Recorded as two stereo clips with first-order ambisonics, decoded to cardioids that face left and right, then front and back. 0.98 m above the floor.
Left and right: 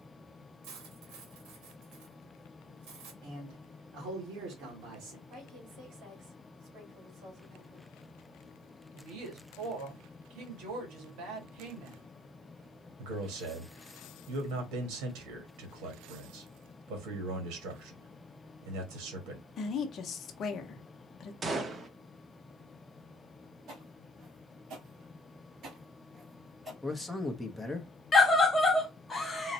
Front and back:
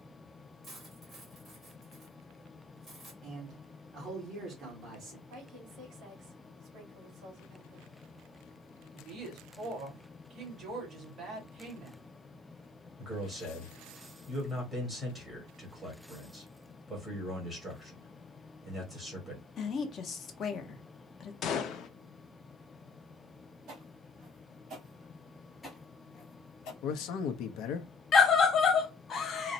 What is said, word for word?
And a whole year's gone by since. Right, King, six eggs, sprinkled with salty pepper. He is poor. King George is a bad payman. The girl said, "You have not been sent here to collect rents, but for your own destruction. And that the serpent." And it ain't just square, but it's... Or a song would be better.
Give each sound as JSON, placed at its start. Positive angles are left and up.
{"t": 0.6, "sound": "cutlery clinking", "azimuth_deg": -105, "distance_m": 1.6}
{"t": 3.2, "sound": "a man speaking", "azimuth_deg": -120, "distance_m": 2.0}
{"t": 5.3, "sound": "a woman speaking", "azimuth_deg": -140, "distance_m": 2.5}
{"t": 8.9, "sound": "a woman speaking", "azimuth_deg": -110, "distance_m": 2.0}
{"t": 13.0, "sound": "a man speaking", "azimuth_deg": -100, "distance_m": 1.6}
{"t": 19.6, "sound": "a woman speaking", "azimuth_deg": 45, "distance_m": 0.8}
{"t": 21.4, "sound": "a gunshot", "azimuth_deg": -30, "distance_m": 0.5}
{"t": 23.7, "sound": "footsteps", "azimuth_deg": -135, "distance_m": 2.5}
{"t": 26.8, "sound": "a man speaking", "azimuth_deg": 0, "distance_m": 0.7}
{"t": 28.1, "sound": "a scream", "azimuth_deg": 25, "distance_m": 0.8}